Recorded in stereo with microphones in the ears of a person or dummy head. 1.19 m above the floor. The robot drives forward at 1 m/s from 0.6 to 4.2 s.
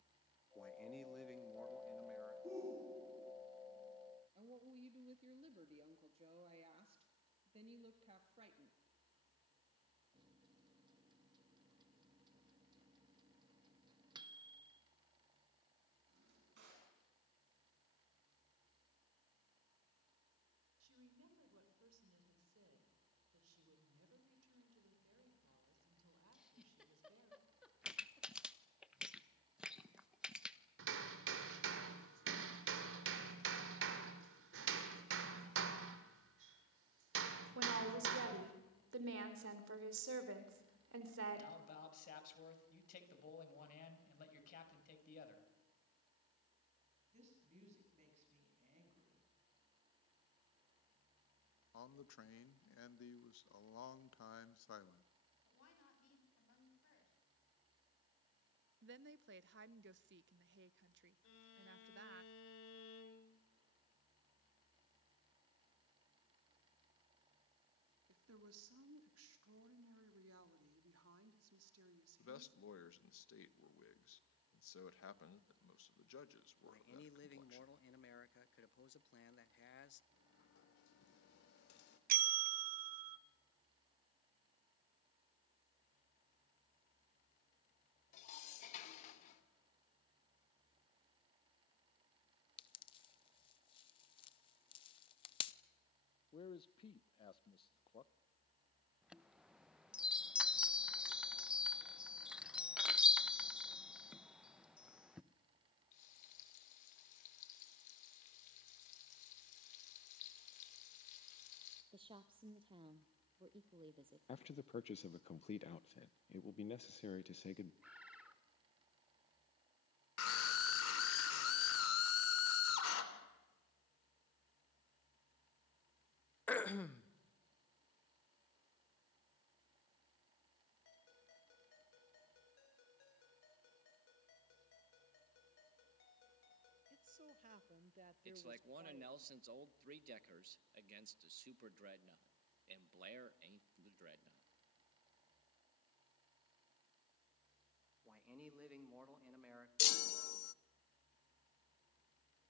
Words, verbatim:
by any living mortal in America. And what will you do with your liberty, Uncle Joe? I asked. Then he looked half frightened. She remembered what Percinet had said, that she would never return to the fairy palace until after she was buried. When all was ready, the man sent for his servants and said, "How about Sapsworth? You take the bowl in one end and let your captain take the other." This music makes me angry. On the train, Andy was a long time silent. Why not be among the first? Then they played hide and go seek in the hay country, and after that, if there was some extraordinary reality behind his mysterious The best lawyers in the state were Whigs, and so it happened that most of the judges were of that any living mortal in America could oppose a plan that has "Where is Pete?" asked Missus Cluck. The shops in the town were equally busy. After the purchase of a complete outfit, it will be necessary to say goodbye. It so happened that there It's was like one of Nelson's old three-deckers against a super dreadnought, and Blair ain't the dreadnought. Why any living mortal in America...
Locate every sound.
0.6 s a man speaking: 10° left (ahead or behind), 0.7 m; by 2.3 s 5° left (ahead or behind), 2 m
2.4 s a shout: 20° right (ahead or behind), 2 m; by 3.3 s 35° right (ahead or behind), 1.2 m
4.3 s a woman speaking: 40° right (ahead or behind), 1.6 m
10.1 s a microwave: 30° right (ahead or behind), 1.6 m
16.1 s a drawer: 60° right (ahead or behind), 8 m
20.8 s a woman speaking: 85° right, 4.5 m
26.3 s a giggle: 10° right (ahead or behind), 2.5 m
27.8 s a pop: 10° right (ahead or behind), 1.3 m
30.8 s hammering: 80° right, 2 m
37.5 s a woman speaking: 70° right (ahead or behind), 3.5 m
41.4 s a man speaking: 45° left (ahead or behind), 6 m
47.1 s a woman speaking: 50° right (ahead or behind), 9 m
51.7 s a man speaking: 85° left, 0.9 m
55.5 s a woman speaking: 80° left, 9.5 m
58.8 s a woman speaking: 55° right (ahead or behind), 0.8 m
61.2 s a violin: 75° left (ahead or behind), 4 m
68.1 s a woman speaking: 85° right, 2 m
72.2 s a man speaking: 70° left (ahead or behind), 1.5 m
76.6 s a man speaking: 60° left (ahead or behind), 0.8 m
80.1 s a sliding door: 65° left (ahead or behind), 3 m
82.1 s a bell: 55° right (ahead or behind), 1.2 m
88.1 s dishes clattering: 35° left (ahead or behind), 2.5 m
92.6 s a pop: 30° left (ahead or behind), 0.7 m
96.3 s a man speaking: 40° left (ahead or behind), 0.5 m
99.0 s a chime: 5° left (ahead or behind), 0.6 m
105.9 s frying: 40° left (ahead or behind), 4 m
111.9 s a woman speaking: 20° right (ahead or behind), 0.8 m
114.3 s a man speaking: 40° left (ahead or behind), 0.5 m
117.8 s a bird: 10° right (ahead or behind), 1.4 m
120.2 s a scream: 75° left (ahead or behind), 5 m
126.5 s throat clearing: 15° left (ahead or behind), 0.7 m
130.8 s a ringtone: 85° left, 7.5 m
136.9 s a woman speaking: 35° right (ahead or behind), 0.8 m
138.2 s a man speaking: 55° right (ahead or behind), 0.9 m
148.0 s a man speaking: centre (ahead or behind), 2.0 m
149.8 s a chime: 50° left (ahead or behind), 0.6 m